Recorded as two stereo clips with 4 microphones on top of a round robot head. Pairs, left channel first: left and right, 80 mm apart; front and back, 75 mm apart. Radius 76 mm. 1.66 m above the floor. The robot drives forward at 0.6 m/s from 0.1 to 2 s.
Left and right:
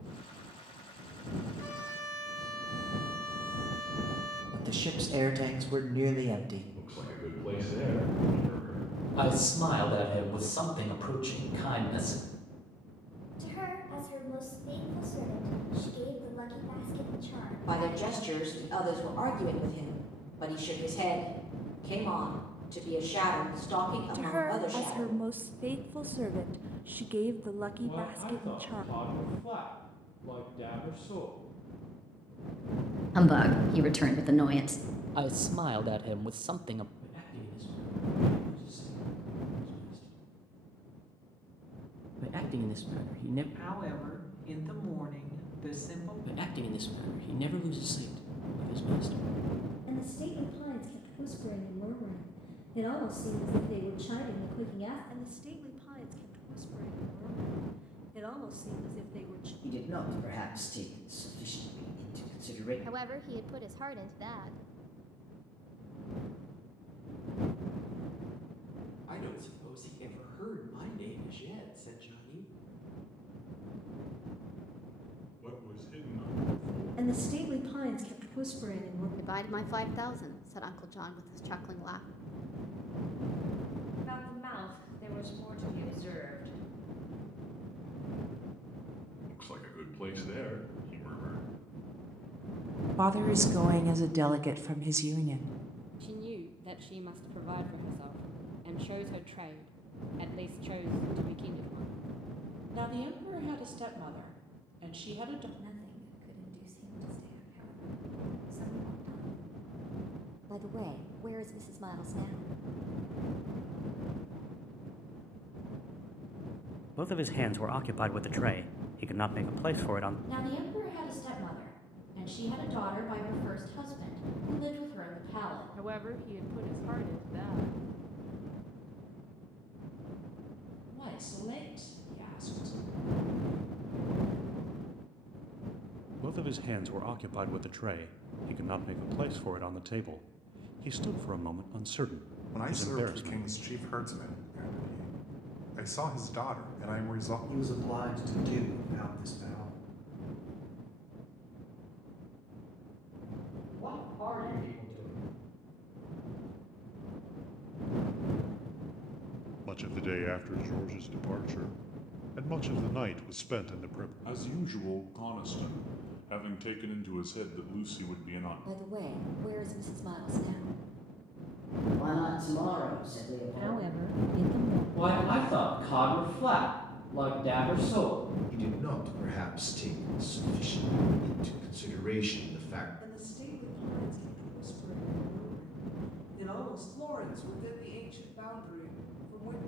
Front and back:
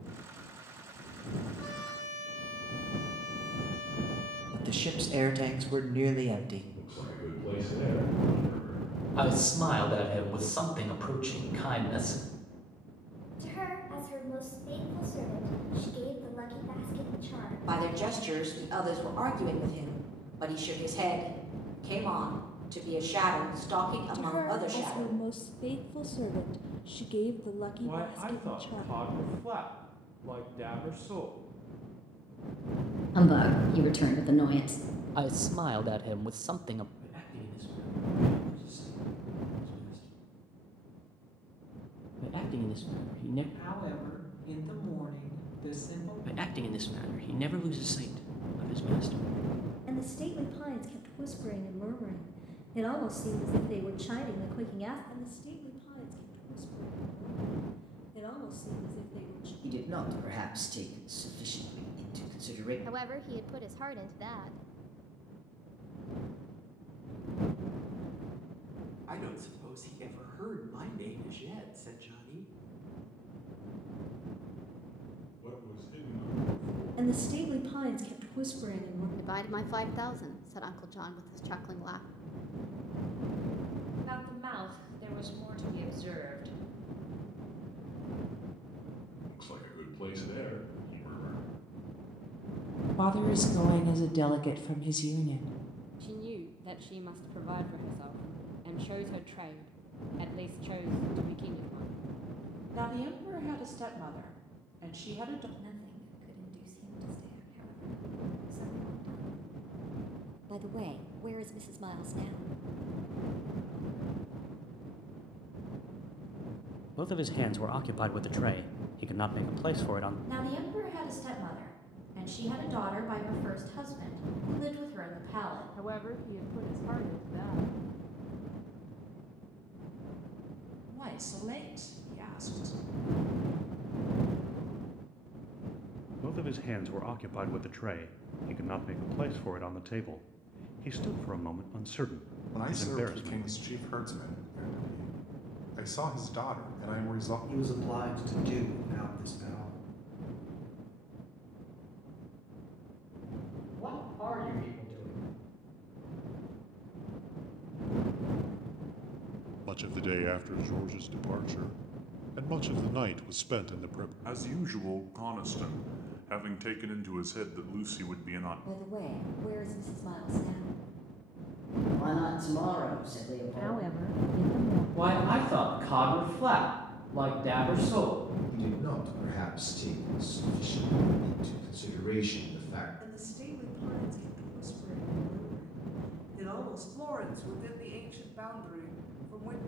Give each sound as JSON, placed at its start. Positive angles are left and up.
{"t": 1.6, "sound": "a violin", "azimuth_deg": 40, "distance_m": 4.0}
{"t": 4.5, "sound": "a man speaking", "azimuth_deg": -145, "distance_m": 1.5}
{"t": 6.8, "sound": "a man speaking", "azimuth_deg": 20, "distance_m": 6.0}
{"t": 9.2, "sound": "a man speaking", "azimuth_deg": 80, "distance_m": 6.0}
{"t": 13.4, "sound": "a woman speaking", "azimuth_deg": 65, "distance_m": 7.5}
{"t": 17.7, "sound": "a woman speaking", "azimuth_deg": 145, "distance_m": 4.5}
{"t": 24.1, "sound": "a woman speaking", "azimuth_deg": -25, "distance_m": 0.7}
{"t": 27.8, "sound": "a man speaking", "azimuth_deg": 125, "distance_m": 1.5}
{"t": 33.1, "sound": "a woman speaking", "azimuth_deg": 5, "distance_m": 1.4}
{"t": 35.1, "sound": "a man speaking", "azimuth_deg": -130, "distance_m": 0.5}
{"t": 37.0, "sound": "a man speaking", "azimuth_deg": 125, "distance_m": 5.0}
{"t": 42.2, "sound": "a man speaking", "azimuth_deg": -45, "distance_m": 0.5}
{"t": 43.5, "sound": "a woman speaking", "azimuth_deg": 15, "distance_m": 4.0}
{"t": 46.2, "sound": "a man speaking", "azimuth_deg": 80, "distance_m": 1.6}
{"t": 49.9, "sound": "a woman speaking", "azimuth_deg": 85, "distance_m": 1.6}
{"t": 55.1, "sound": "a woman speaking", "azimuth_deg": -15, "distance_m": 2.5}
{"t": 59.6, "sound": "a man speaking", "azimuth_deg": 160, "distance_m": 2.5}
{"t": 62.9, "sound": "a woman speaking", "azimuth_deg": -135, "distance_m": 0.5}
{"t": 69.1, "sound": "a woman speaking", "azimuth_deg": 130, "distance_m": 4.5}
{"t": 75.4, "sound": "a man speaking", "azimuth_deg": 10, "distance_m": 7.5}
{"t": 77.0, "sound": "a woman speaking", "azimuth_deg": -175, "distance_m": 3.0}
{"t": 79.2, "sound": "a woman speaking", "azimuth_deg": 40, "distance_m": 0.8}
{"t": 84.1, "sound": "a woman speaking", "azimuth_deg": 160, "distance_m": 2.5}
{"t": 89.3, "sound": "a man speaking", "azimuth_deg": 20, "distance_m": 3.5}
{"t": 93.0, "sound": "a woman speaking", "azimuth_deg": -35, "distance_m": 1.1}
{"t": 96.0, "sound": "a woman speaking", "azimuth_deg": -130, "distance_m": 0.7}
{"t": 102.7, "sound": "a woman speaking", "azimuth_deg": -120, "distance_m": 2.5}
{"t": 105.6, "sound": "a woman speaking", "azimuth_deg": -155, "distance_m": 3.0}
{"t": 110.5, "sound": "a woman speaking", "azimuth_deg": -155, "distance_m": 0.8}
{"t": 117.0, "sound": "a man speaking", "azimuth_deg": 25, "distance_m": 0.6}
{"t": 120.3, "sound": "a woman speaking", "azimuth_deg": 130, "distance_m": 3.0}
{"t": 125.8, "sound": "a woman speaking", "azimuth_deg": -45, "distance_m": 0.6}
{"t": 130.9, "sound": "a woman speaking", "azimuth_deg": 130, "distance_m": 1.9}
{"t": 136.2, "sound": "a man speaking", "azimuth_deg": -75, "distance_m": 0.7}
{"t": 142.5, "sound": "a man speaking", "azimuth_deg": 35, "distance_m": 2.0}
{"t": 147.5, "sound": "a man speaking", "azimuth_deg": 70, "distance_m": 6.5}
{"t": 153.8, "sound": "a man speaking", "azimuth_deg": 75, "distance_m": 8.0}
{"t": 159.7, "sound": "a man speaking", "azimuth_deg": 175, "distance_m": 0.6}
{"t": 164.2, "sound": "a man speaking", "azimuth_deg": 125, "distance_m": 1.2}
{"t": 168.7, "sound": "a woman speaking", "azimuth_deg": -50, "distance_m": 1.6}
{"t": 171.9, "sound": "a man speaking", "azimuth_deg": 60, "distance_m": 4.5}
{"t": 173.6, "sound": "a woman speaking", "azimuth_deg": -85, "distance_m": 0.7}
{"t": 174.9, "sound": "a man speaking", "azimuth_deg": 135, "distance_m": 3.0}
{"t": 178.5, "sound": "a man speaking", "azimuth_deg": 20, "distance_m": 7.5}
{"t": 183.0, "sound": "a woman speaking", "azimuth_deg": 130, "distance_m": 5.0}
{"t": 186.9, "sound": "a woman speaking", "azimuth_deg": 120, "distance_m": 3.5}